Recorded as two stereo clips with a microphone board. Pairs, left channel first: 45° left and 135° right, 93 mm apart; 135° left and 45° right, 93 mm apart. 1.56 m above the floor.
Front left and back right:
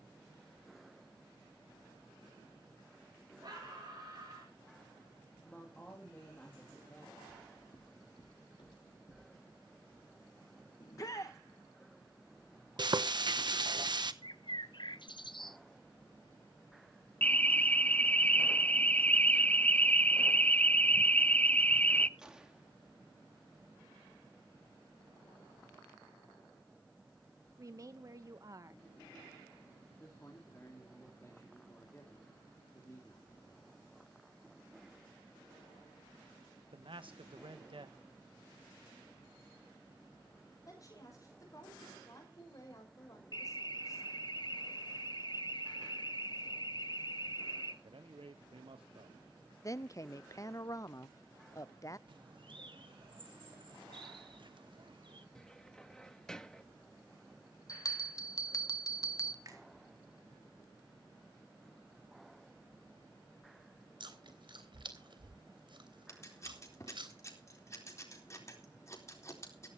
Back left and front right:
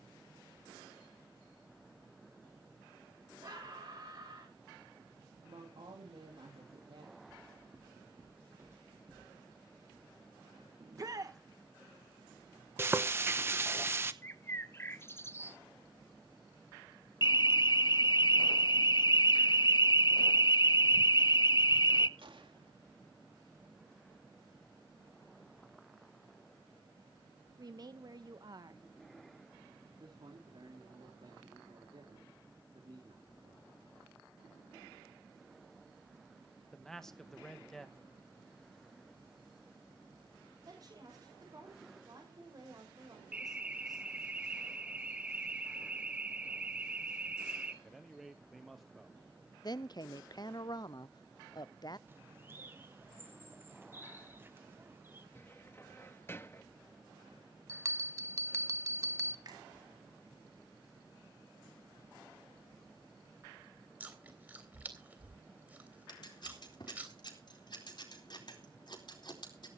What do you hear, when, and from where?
3.4 s a scream: 90° right, 8 m
5.4 s a woman speaking: 30° right, 3 m
7.3 s footsteps: 15° left, 7.5 m
10.8 s a shout: straight ahead, 1.2 m
12.8 s frying: 105° right, 1.0 m
14.2 s a bird: 70° left, 0.7 m
17.2 s an alarm: 115° left, 0.5 m
22.2 s a gunshot: 55° right, 2 m
27.6 s a woman speaking: 85° right, 1.4 m
29.9 s a man speaking: 20° right, 3.5 m
36.7 s a man speaking: 140° right, 1.4 m
40.6 s a woman speaking: 5° right, 6.5 m
43.3 s an alarm: 30° left, 1.3 m
47.8 s a man speaking: 135° right, 0.9 m
49.6 s a woman speaking: 95° left, 0.6 m
52.1 s a bird: 110° right, 1.4 m
55.4 s a cupboard door: 120° left, 1.0 m
57.7 s a bell: 5° left, 1.3 m
59.5 s a finger snap: 85° right, 4 m
64.0 s chewing: 115° right, 3 m
66.1 s scissors: 100° left, 4 m